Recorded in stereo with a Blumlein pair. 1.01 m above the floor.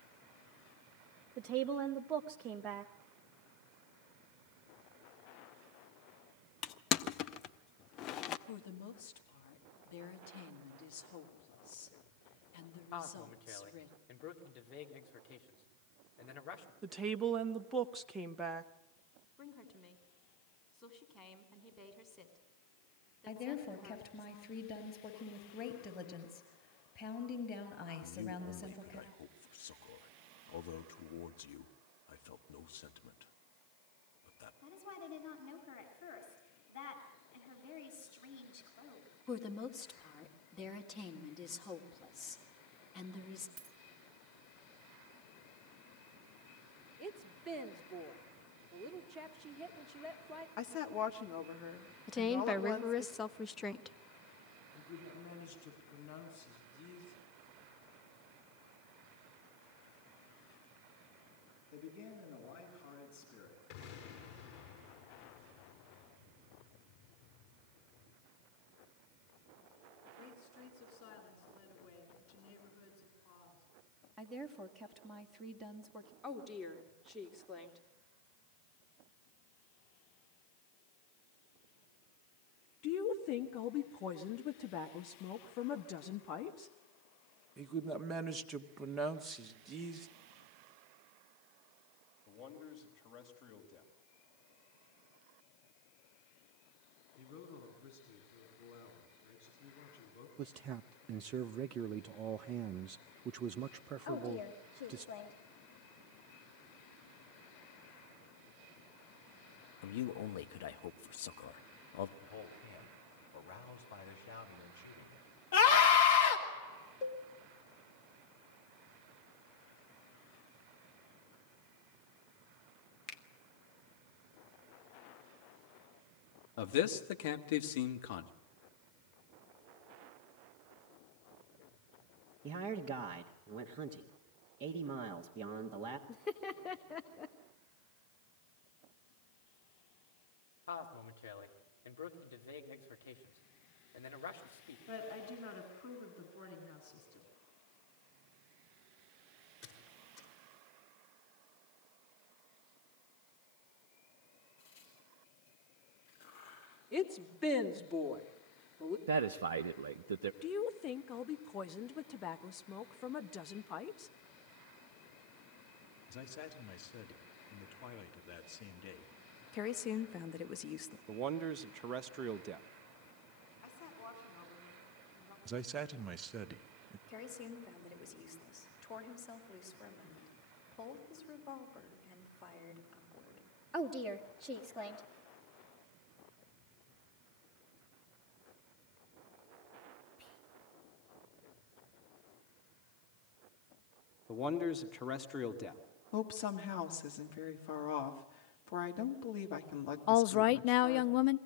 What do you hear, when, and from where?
1.4 s a woman speaking: 25° right, 1.1 m
6.6 s crushing: 35° left, 0.9 m
8.5 s a woman speaking: 60° left, 2 m
12.9 s a man speaking: 40° left, 2.5 m
16.8 s a woman speaking: 10° right, 1.0 m
19.4 s a woman speaking: 15° left, 3.5 m
23.3 s a woman speaking: 30° left, 6.5 m
28.0 s a man speaking: 60° left, 1.3 m
34.6 s a woman speaking: 60° left, 7.5 m
39.3 s a woman speaking: 25° left, 3 m
43.6 s a dropped coin: 20° right, 2.0 m
47.0 s a woman speaking: 20° right, 2 m
50.6 s a woman speaking: 45° left, 1.8 m
52.1 s a woman speaking: 15° left, 0.9 m
54.7 s a man speaking: 60° left, 7 m
61.7 s a man speaking: 55° left, 9 m
63.7 s an explosion: 40° left, 8.5 m
70.2 s a woman speaking: 45° left, 9.5 m
74.2 s a woman speaking: 5° right, 2 m
76.2 s a woman speaking: 5° left, 2.5 m
82.8 s a woman speaking: 40° left, 1.2 m
87.6 s a man speaking: 20° right, 1.7 m
92.3 s a man speaking: 35° left, 4.5 m
97.2 s a man speaking: 60° left, 7.5 m
100.4 s a man speaking: 35° right, 0.5 m
104.0 s a woman speaking: 60° left, 2.5 m
109.8 s a man speaking: 55° left, 0.9 m
112.2 s a man speaking: 70° left, 3.5 m
115.5 s a scream: 55° left, 3 m
117.0 s a cowbell: 35° left, 3.5 m
123.1 s a finger snap: 25° left, 1.4 m
126.6 s a man speaking: 55° left, 1.5 m
132.4 s a man speaking: 30° right, 1.6 m
136.1 s laughter: 20° left, 1.1 m
140.7 s a man speaking: 70° left, 2.0 m
144.9 s a woman speaking: 65° left, 8 m
149.6 s a squeak: 35° left, 6 m
154.6 s a crack: 60° left, 8 m
156.9 s a woman speaking: 10° left, 2.5 m
159.1 s a man speaking: 65° right, 0.6 m
160.4 s a woman speaking: 30° left, 1.0 m
166.1 s a man speaking: 45° left, 1.9 m
169.5 s a woman speaking: 30° left, 1.3 m
171.1 s a man speaking: 35° right, 0.8 m
173.6 s a woman speaking: 60° left, 8 m
175.4 s a man speaking: 25° right, 0.9 m
177.1 s a woman speaking: 30° left, 4.5 m
183.7 s a woman speaking: 5° right, 2.5 m
190.2 s whispering: 15° left, 2.5 m
194.3 s a man speaking: 20° left, 1.9 m
196.1 s a woman speaking: 50° left, 2.5 m
200.1 s a woman speaking: 45° left, 0.5 m